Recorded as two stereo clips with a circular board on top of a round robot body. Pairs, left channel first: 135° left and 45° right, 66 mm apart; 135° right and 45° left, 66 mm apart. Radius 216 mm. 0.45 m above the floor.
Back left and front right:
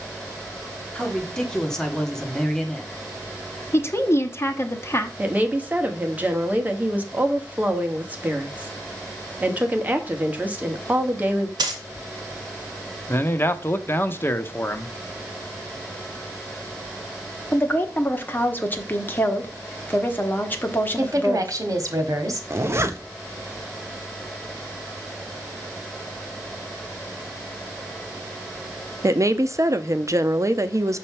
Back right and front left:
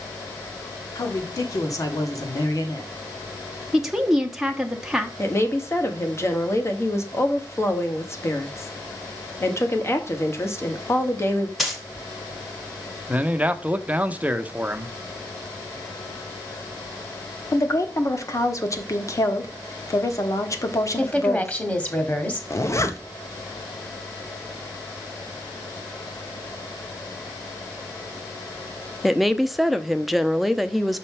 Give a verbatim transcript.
How ridiculous I was as a marionette. Between the attack of the pack, it may be said of him generally that he was overflowing with spirits and took an active interest in all the daily... Then he'd have to look downstairs for him. From the great number of cows which have been killed, there is a large proportion if of the bulls. Direction is reversed. It may be said of him generally that he was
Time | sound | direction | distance
0.9 | a man speaking | 145° right | 2 m
3.7 | a woman speaking | 125° left | 1.3 m
5.2 | a woman speaking | 105° right | 1.7 m
11.6 | a dropped coin | 45° right | 0.6 m
13.1 | a man speaking | 100° left | 1.1 m
17.5 | a woman speaking | 165° right | 1.5 m
21.0 | a woman speaking | 70° right | 1.9 m
22.5 | a zipper | 90° right | 1.0 m
29.0 | a woman speaking | 45° right | 0.9 m